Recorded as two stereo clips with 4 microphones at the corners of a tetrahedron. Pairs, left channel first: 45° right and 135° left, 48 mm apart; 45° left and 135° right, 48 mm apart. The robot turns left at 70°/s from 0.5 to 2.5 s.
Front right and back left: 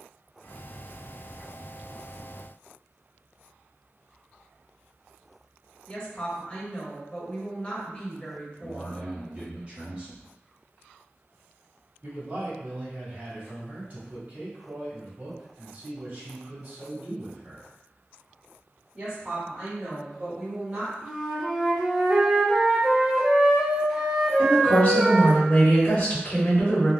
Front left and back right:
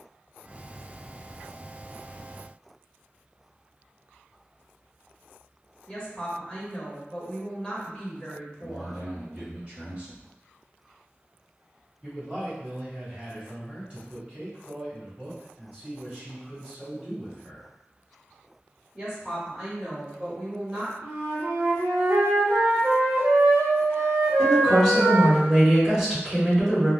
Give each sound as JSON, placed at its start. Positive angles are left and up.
{"t": 5.9, "sound": "a woman speaking", "azimuth_deg": 0, "distance_m": 1.1}
{"t": 8.6, "sound": "a man speaking", "azimuth_deg": 180, "distance_m": 1.1}
{"t": 12.0, "sound": "a man speaking", "azimuth_deg": 170, "distance_m": 1.8}
{"t": 18.9, "sound": "a woman speaking", "azimuth_deg": 155, "distance_m": 1.2}
{"t": 21.0, "sound": "a flute", "azimuth_deg": -135, "distance_m": 0.8}
{"t": 24.4, "sound": "a woman speaking", "azimuth_deg": -60, "distance_m": 1.0}